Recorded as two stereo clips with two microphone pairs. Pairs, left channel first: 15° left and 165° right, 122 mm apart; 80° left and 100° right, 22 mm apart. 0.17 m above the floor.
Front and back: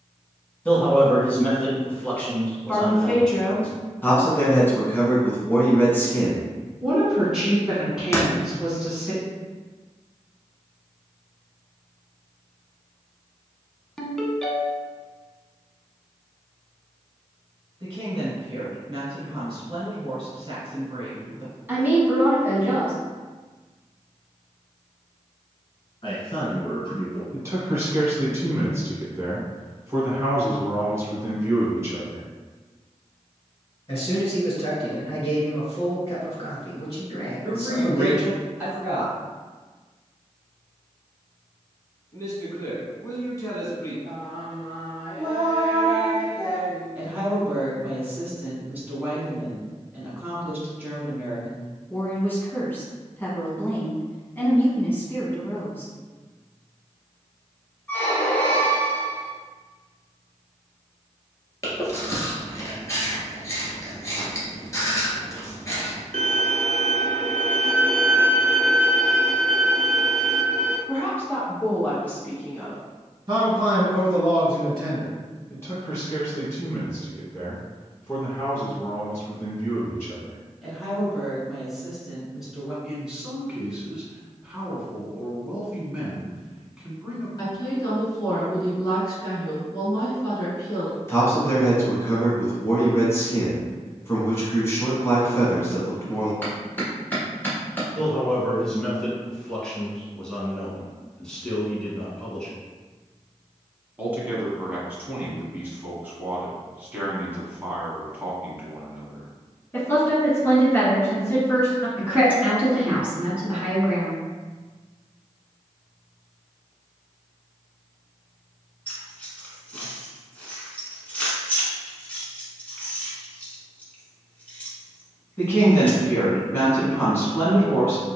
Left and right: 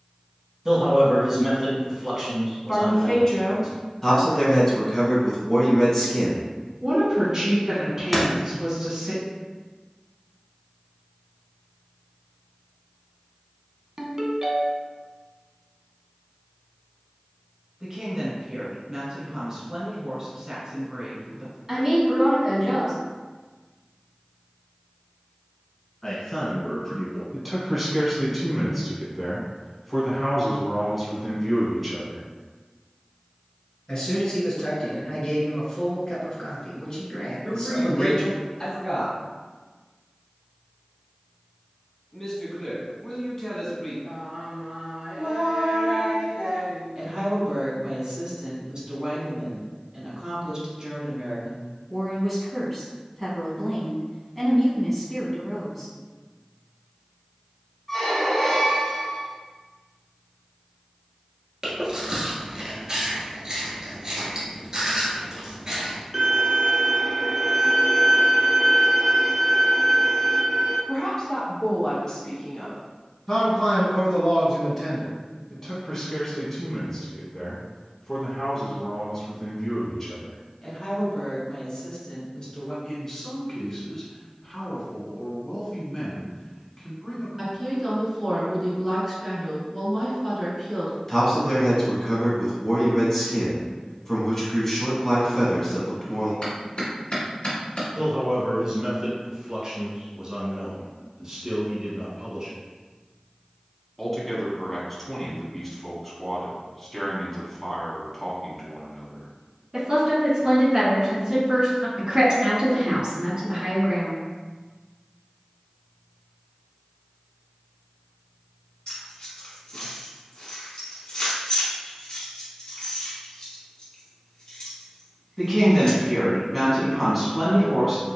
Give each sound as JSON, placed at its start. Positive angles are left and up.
{"t": 0.7, "sound": "a man speaking", "azimuth_deg": -50, "distance_m": 1.5}
{"t": 2.7, "sound": "a woman speaking", "azimuth_deg": 95, "distance_m": 1.3}
{"t": 4.0, "sound": "a man speaking", "azimuth_deg": 60, "distance_m": 1.1}
{"t": 6.8, "sound": "a woman speaking", "azimuth_deg": -90, "distance_m": 1.4}
{"t": 8.1, "sound": "a door slam", "azimuth_deg": -10, "distance_m": 0.8}
{"t": 14.0, "sound": "a ringtone", "azimuth_deg": -65, "distance_m": 0.7}
{"t": 17.8, "sound": "a woman speaking", "azimuth_deg": -160, "distance_m": 1.3}
{"t": 21.7, "sound": "a woman speaking", "azimuth_deg": -135, "distance_m": 1.2}
{"t": 26.0, "sound": "a man speaking", "azimuth_deg": 25, "distance_m": 1.8}
{"t": 27.3, "sound": "a man speaking", "azimuth_deg": 165, "distance_m": 1.3}
{"t": 33.9, "sound": "a man speaking", "azimuth_deg": 40, "distance_m": 1.7}
{"t": 37.4, "sound": "a man speaking", "azimuth_deg": 130, "distance_m": 1.7}
{"t": 42.1, "sound": "a man speaking", "azimuth_deg": 25, "distance_m": 1.2}
{"t": 44.0, "sound": "singing", "azimuth_deg": -110, "distance_m": 1.8}
{"t": 47.0, "sound": "a woman speaking", "azimuth_deg": -105, "distance_m": 1.2}
{"t": 51.9, "sound": "a woman speaking", "azimuth_deg": 0, "distance_m": 1.0}
{"t": 57.9, "sound": "a squeak", "azimuth_deg": 45, "distance_m": 0.9}
{"t": 61.6, "sound": "chewing", "azimuth_deg": -50, "distance_m": 1.3}
{"t": 66.1, "sound": "a violin", "azimuth_deg": 170, "distance_m": 0.6}
{"t": 70.9, "sound": "a woman speaking", "azimuth_deg": 80, "distance_m": 1.5}
{"t": 73.3, "sound": "a man speaking", "azimuth_deg": 160, "distance_m": 1.6}
{"t": 75.5, "sound": "a man speaking", "azimuth_deg": 25, "distance_m": 1.1}
{"t": 80.6, "sound": "a woman speaking", "azimuth_deg": 105, "distance_m": 1.8}
{"t": 82.8, "sound": "a man speaking", "azimuth_deg": 115, "distance_m": 1.6}
{"t": 87.4, "sound": "a woman speaking", "azimuth_deg": -25, "distance_m": 1.9}
{"t": 91.1, "sound": "a man speaking", "azimuth_deg": 35, "distance_m": 1.2}
{"t": 96.4, "sound": "a clap", "azimuth_deg": 80, "distance_m": 1.8}
{"t": 98.0, "sound": "a man speaking", "azimuth_deg": -65, "distance_m": 1.1}
{"t": 104.0, "sound": "a man speaking", "azimuth_deg": 145, "distance_m": 1.1}
{"t": 109.7, "sound": "a woman speaking", "azimuth_deg": -50, "distance_m": 1.7}
{"t": 112.0, "sound": "a woman speaking", "azimuth_deg": -95, "distance_m": 1.3}
{"t": 118.9, "sound": "keys jangling", "azimuth_deg": 85, "distance_m": 1.3}
{"t": 125.4, "sound": "a woman speaking", "azimuth_deg": -15, "distance_m": 1.3}